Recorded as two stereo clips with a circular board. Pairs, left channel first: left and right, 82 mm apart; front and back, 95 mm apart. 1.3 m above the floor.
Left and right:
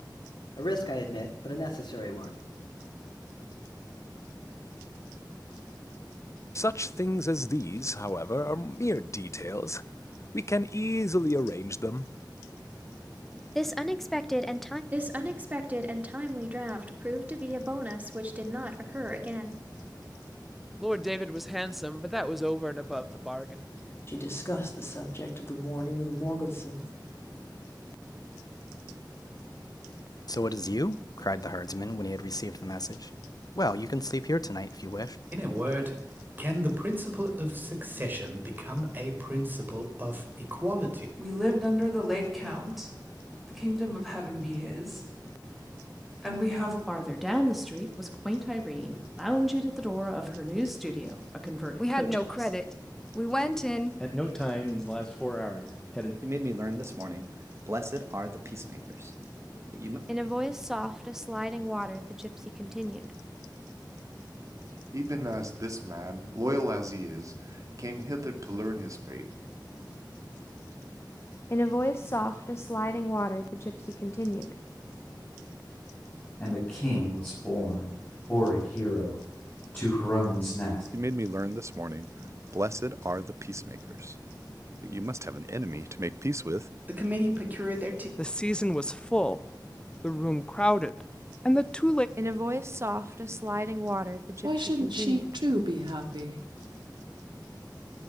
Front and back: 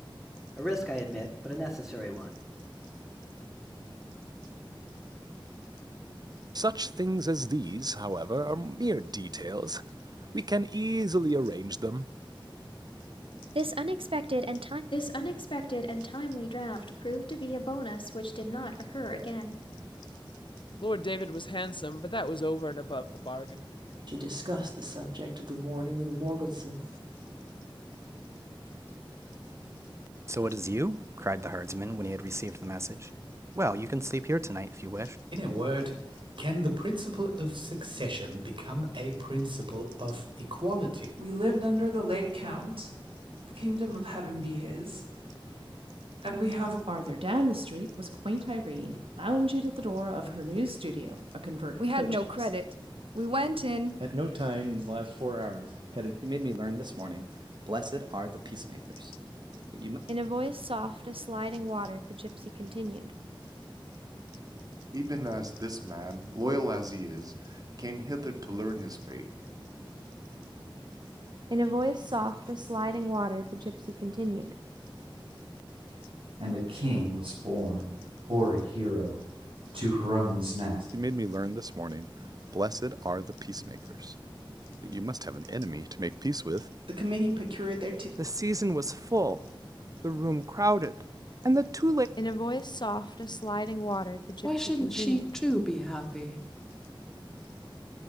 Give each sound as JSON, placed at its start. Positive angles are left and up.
{"t": 0.6, "sound": "a man speaking", "azimuth_deg": 95, "distance_m": 2.5}
{"t": 6.5, "sound": "a man speaking", "azimuth_deg": 140, "distance_m": 0.5}
{"t": 13.6, "sound": "a woman speaking", "azimuth_deg": 175, "distance_m": 1.0}
{"t": 14.9, "sound": "a woman speaking", "azimuth_deg": -25, "distance_m": 2.5}
{"t": 20.8, "sound": "a woman speaking", "azimuth_deg": 0, "distance_m": 1.0}
{"t": 24.1, "sound": "a woman speaking", "azimuth_deg": 145, "distance_m": 3.5}
{"t": 30.3, "sound": "a man speaking", "azimuth_deg": 120, "distance_m": 0.7}
{"t": 35.3, "sound": "a man speaking", "azimuth_deg": -155, "distance_m": 4.5}
{"t": 41.2, "sound": "a woman speaking", "azimuth_deg": 180, "distance_m": 6.5}
{"t": 46.9, "sound": "a woman speaking", "azimuth_deg": 180, "distance_m": 2.0}
{"t": 51.8, "sound": "a woman speaking", "azimuth_deg": 170, "distance_m": 1.4}
{"t": 54.0, "sound": "a man speaking", "azimuth_deg": 170, "distance_m": 1.6}
{"t": 56.2, "sound": "a man speaking", "azimuth_deg": -145, "distance_m": 1.5}
{"t": 60.1, "sound": "a woman speaking", "azimuth_deg": -175, "distance_m": 1.4}
{"t": 64.9, "sound": "a man speaking", "azimuth_deg": -135, "distance_m": 2.5}
{"t": 71.5, "sound": "a woman speaking", "azimuth_deg": 145, "distance_m": 1.0}
{"t": 76.4, "sound": "a man speaking", "azimuth_deg": 155, "distance_m": 7.0}
{"t": 80.9, "sound": "a man speaking", "azimuth_deg": -140, "distance_m": 0.6}
{"t": 86.9, "sound": "a woman speaking", "azimuth_deg": -160, "distance_m": 3.0}
{"t": 88.2, "sound": "a woman speaking", "azimuth_deg": 160, "distance_m": 0.5}
{"t": 92.2, "sound": "a woman speaking", "azimuth_deg": -35, "distance_m": 1.1}
{"t": 94.4, "sound": "a woman speaking", "azimuth_deg": -85, "distance_m": 2.5}